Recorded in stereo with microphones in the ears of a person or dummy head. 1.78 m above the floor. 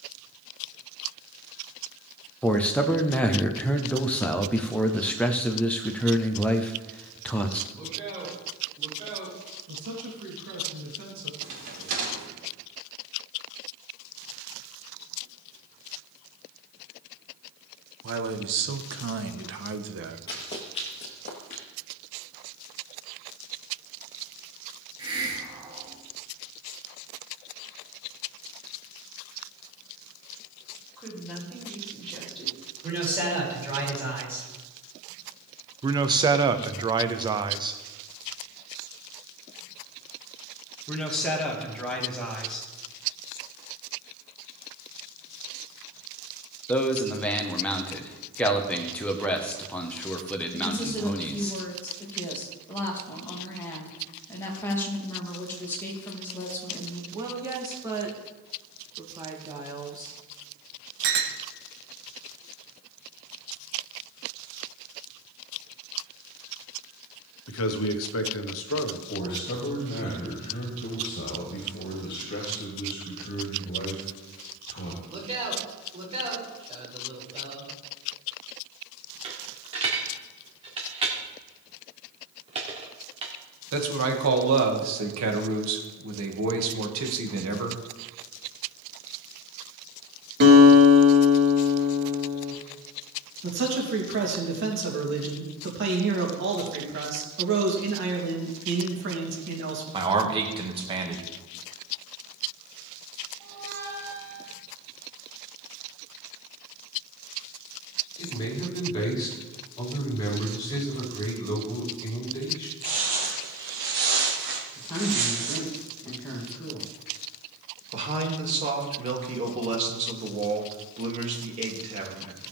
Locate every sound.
2.4 s a man speaking: 10° left (ahead or behind), 0.7 m
7.7 s a man speaking: 15° right (ahead or behind), 6 m
9.7 s a man speaking: 75° right (ahead or behind), 3.5 m
11.4 s a crack: 55° right (ahead or behind), 4 m
18.0 s a man speaking: 55° right (ahead or behind), 1.2 m
20.3 s running footsteps: 20° left (ahead or behind), 2 m; by 21.6 s 35° left (ahead or behind), 2 m
25.0 s a hiss: 25° right (ahead or behind), 1.6 m
31.0 s a woman speaking: centre (ahead or behind), 5 m
32.8 s a man speaking: 15° right (ahead or behind), 6 m
35.8 s a man speaking: 25° right (ahead or behind), 0.9 m
40.9 s a man speaking: 5° left (ahead or behind), 2 m
46.7 s a man speaking: 10° left (ahead or behind), 1.3 m
50.5 s a woman speaking: 15° left (ahead or behind), 3 m
57.1 s a woman speaking: 15° right (ahead or behind), 1.5 m
61.0 s a clink: 60° right (ahead or behind), 1.4 m
67.5 s a man speaking: 75° left (ahead or behind), 1.4 m
69.1 s a man speaking: 55° left (ahead or behind), 2.5 m
75.1 s a man speaking: 35° right (ahead or behind), 6 m
79.2 s a dropped coin: 25° right (ahead or behind), 1.7 m
83.7 s a man speaking: 80° right, 2 m
90.4 s a guitar: 55° right (ahead or behind), 4.5 m
93.4 s a man speaking: 65° right (ahead or behind), 3 m
99.9 s a man speaking: 25° right (ahead or behind), 2 m
103.4 s a squeak: 15° left (ahead or behind), 4 m
108.2 s a man speaking: 20° left (ahead or behind), 5.5 m
112.8 s footsteps: 25° right (ahead or behind), 2 m; by 115.6 s 55° right (ahead or behind), 4 m
114.8 s a man speaking: 15° left (ahead or behind), 3 m
117.9 s a man speaking: 35° right (ahead or behind), 2.5 m